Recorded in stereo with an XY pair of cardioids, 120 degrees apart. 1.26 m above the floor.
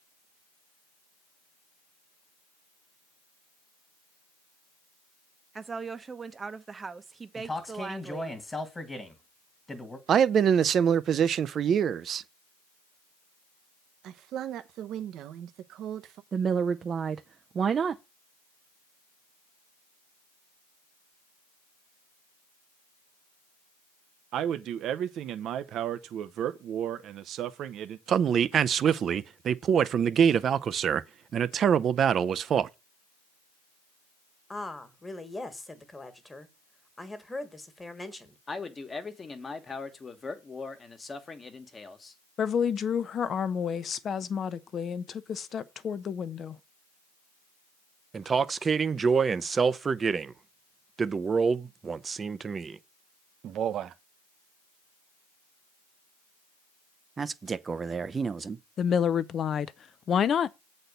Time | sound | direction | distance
5.5 | a woman speaking | 30° right | 0.9 m
7.3 | a man speaking | 15° left | 2.0 m
10.1 | a man speaking | 50° right | 0.5 m
14.0 | a woman speaking | 70° right | 0.8 m
16.3 | a woman speaking | 40° right | 0.5 m
24.3 | a man speaking | 65° right | 0.7 m
28.1 | a man speaking | 50° right | 0.6 m
34.5 | a woman speaking | 15° left | 1.7 m
38.5 | a man speaking | 25° left | 1.5 m
42.4 | a woman speaking | 40° left | 0.8 m
48.1 | a man speaking | 30° right | 0.6 m
53.4 | a man speaking | 60° right | 0.7 m
57.2 | a man speaking | 30° right | 0.6 m
58.8 | a woman speaking | 45° left | 0.6 m